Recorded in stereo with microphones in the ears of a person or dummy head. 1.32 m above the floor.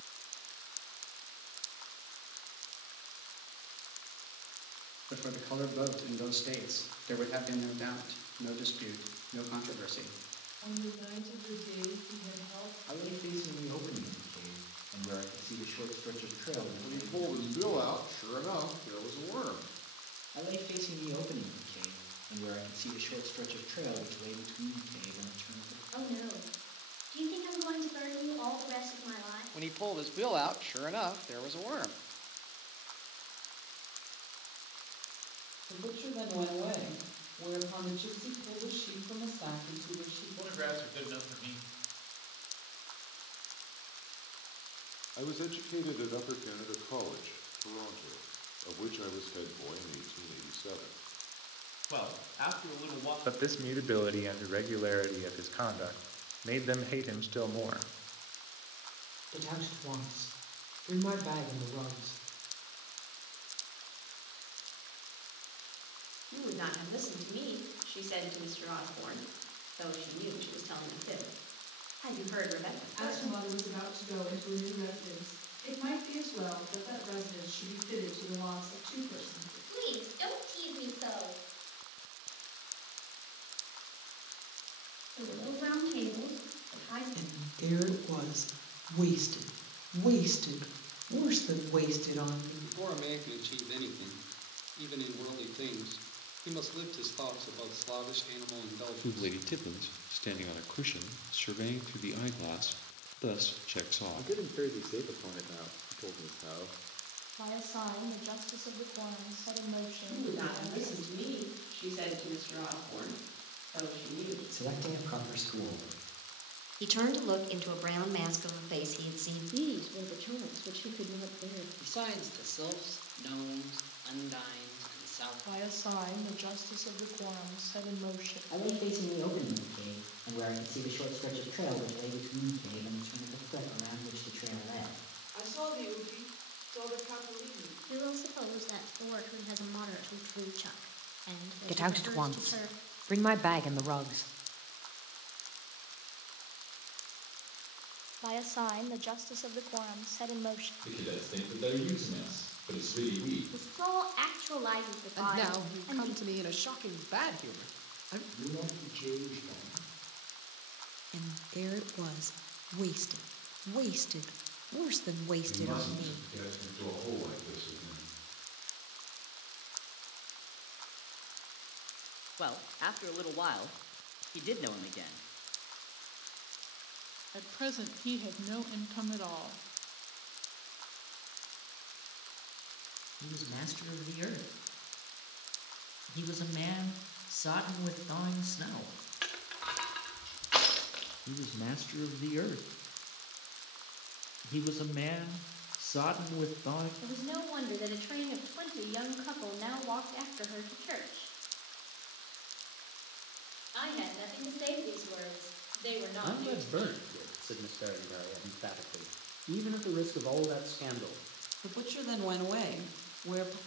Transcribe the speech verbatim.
But for the colored vote in those states, there would have been no doubt, no dispute, no controversy. On the night of the day he had helped, I lay facing the opening of the cave, and where I could see the short stretch of trail. When he pulled his bill out, sure enough, there was a worm. I lay facing the opening of the cave, and where I could see the short stretch of trail which lay between the cave and the turn of the... Oh no. Do you think I'm going to burn you all the rest of my life? When he pulled his bill out, sure enough, there was a worm. The butcher then went away, whereupon the gypsy pulled a sheep from a sack into which he... Photographs are good enough for me. I was educated at Upper Canada College, Toronto, of which I was head boy in eighteen eighty-seven. Well, after a little while... But this mutability and irregularity of his conduct made them hate him still more. Get out at once. Bring my bag and the rugs. You would not have listened to me, she said to Mister Osborne, though she knew she was telling a fib. Had you heard Rebecca? As her mother was about to go into a new residence, it might be as well that that residence should be fitted to the wants of two personages. Please, don't tease me so. There were no round tables, but high... And there it was, wasted, wasted, worse than wasted on me. Before a man can achieve anything, even in worldly things, he must lift his thoughts above slavish animal indulgence. To Lady Tippins, standing on a cushion, surveying through the eyeglass, thus checks off. I'm getting fairly safe upon it now, he told Miss Howe. By a sign, the justice of the quorum set in motion... You would not have listened to me, she said to Mister Osborne, though she knew. Selecting a proper school. He turned to look into a brown mask of a face he had seen. These were the charms which he could not bear. Besides the sylphs, gnomes, undines, and south... By a sign, the justice of the quorum set in motion. I lay facing the opening of the cave, and where I could see the short stretch of trail which lay between the cave and the turn of the cliff around which the trail led. I saw the Ugi, saw the Capellini. We will suppose that the workman has a moderately true chuck, and... Get out at once. Bring my bag and the rugs. By a sign, the justice of the quorum set in motion. The cadets think that they're using us, but it's really we. The soul actualizes the body. And now you and come the... to me in a shocking bad humor. I'm... You're not the James Bond. And there it was, wasted, wasted, worse than wasted on me. You mustn't get into a hole like this again. Well, after a little while, he did know him again. At present, he had no income at all. He was master of the earth. He was a man sodden with thawing snow. He was master of the earth. He was a man sodden with thawing... It was no wonder that a train of twenty young couple now walked after her to church. I had nothing to say to these words. They were not I'm glad Bernard did, said Miss Berengaria emphatically, even at the risk of all that scandal. The butcher then went away, whereupon...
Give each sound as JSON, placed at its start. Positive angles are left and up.
{"t": 5.1, "sound": "a man speaking", "side_deg": -60, "distance_m": 2.5}
{"t": 10.6, "sound": "a woman speaking", "side_deg": -40, "distance_m": 7.5}
{"t": 12.9, "sound": "a man speaking", "side_deg": 10, "distance_m": 1.9}
{"t": 16.8, "sound": "a man speaking", "side_deg": 20, "distance_m": 1.3}
{"t": 20.3, "sound": "a man speaking", "side_deg": -55, "distance_m": 2.0}
{"t": 25.9, "sound": "a woman speaking", "side_deg": -35, "distance_m": 3.5}
{"t": 29.5, "sound": "a man speaking", "side_deg": 0, "distance_m": 0.7}
{"t": 35.7, "sound": "a woman speaking", "side_deg": -20, "distance_m": 6.0}
{"t": 40.4, "sound": "a man speaking", "side_deg": -30, "distance_m": 6.0}
{"t": 45.2, "sound": "a man speaking", "side_deg": 30, "distance_m": 1.0}
{"t": 51.9, "sound": "a man speaking", "side_deg": 45, "distance_m": 1.7}
{"t": 53.2, "sound": "a man speaking", "side_deg": -15, "distance_m": 0.8}
{"t": 59.3, "sound": "a woman speaking", "side_deg": -15, "distance_m": 4.0}
{"t": 66.3, "sound": "a woman speaking", "side_deg": -85, "distance_m": 3.0}
{"t": 73.0, "sound": "a woman speaking", "side_deg": -25, "distance_m": 5.0}
{"t": 79.7, "sound": "a woman speaking", "side_deg": -60, "distance_m": 5.5}
{"t": 85.2, "sound": "a woman speaking", "side_deg": -35, "distance_m": 7.5}
{"t": 87.2, "sound": "a woman speaking", "side_deg": -85, "distance_m": 2.5}
{"t": 92.6, "sound": "a man speaking", "side_deg": -30, "distance_m": 1.6}
{"t": 99.0, "sound": "a man speaking", "side_deg": 40, "distance_m": 0.7}
{"t": 104.2, "sound": "a man speaking", "side_deg": 0, "distance_m": 0.9}
{"t": 107.4, "sound": "a woman speaking", "side_deg": -80, "distance_m": 1.5}
{"t": 110.1, "sound": "a woman speaking", "side_deg": -30, "distance_m": 6.5}
{"t": 114.5, "sound": "a man speaking", "side_deg": -50, "distance_m": 3.0}
{"t": 116.8, "sound": "a woman speaking", "side_deg": -65, "distance_m": 1.5}
{"t": 119.5, "sound": "a woman speaking", "side_deg": -25, "distance_m": 0.9}
{"t": 121.8, "sound": "a man speaking", "side_deg": -50, "distance_m": 1.9}
{"t": 125.5, "sound": "a woman speaking", "side_deg": -50, "distance_m": 1.5}
{"t": 128.5, "sound": "a man speaking", "side_deg": 30, "distance_m": 1.5}
{"t": 135.3, "sound": "a woman speaking", "side_deg": -40, "distance_m": 4.5}
{"t": 137.9, "sound": "a woman speaking", "side_deg": -75, "distance_m": 1.4}
{"t": 141.7, "sound": "a woman speaking", "side_deg": -10, "distance_m": 0.6}
{"t": 148.2, "sound": "a woman speaking", "side_deg": -40, "distance_m": 0.5}
{"t": 150.8, "sound": "a man speaking", "side_deg": -35, "distance_m": 4.0}
{"t": 153.5, "sound": "a woman speaking", "side_deg": -25, "distance_m": 1.6}
{"t": 155.2, "sound": "a man speaking", "side_deg": -75, "distance_m": 0.8}
{"t": 158.3, "sound": "a man speaking", "side_deg": -40, "distance_m": 6.5}
{"t": 161.1, "sound": "a woman speaking", "side_deg": -65, "distance_m": 0.8}
{"t": 165.5, "sound": "a man speaking", "side_deg": -40, "distance_m": 7.0}
{"t": 172.4, "sound": "a man speaking", "side_deg": 50, "distance_m": 0.5}
{"t": 177.3, "sound": "a woman speaking", "side_deg": -20, "distance_m": 0.6}
{"t": 183.2, "sound": "a man speaking", "side_deg": 55, "distance_m": 1.3}
{"t": 189.2, "sound": "crushing", "side_deg": -5, "distance_m": 0.8}
{"t": 191.3, "sound": "a man speaking", "side_deg": 45, "distance_m": 0.5}
{"t": 197.0, "sound": "a woman speaking", "side_deg": -20, "distance_m": 2.0}
{"t": 203.7, "sound": "a woman speaking", "side_deg": -70, "distance_m": 4.5}
{"t": 206.2, "sound": "a man speaking", "side_deg": -45, "distance_m": 0.8}
{"t": 211.6, "sound": "a woman speaking", "side_deg": -80, "distance_m": 1.4}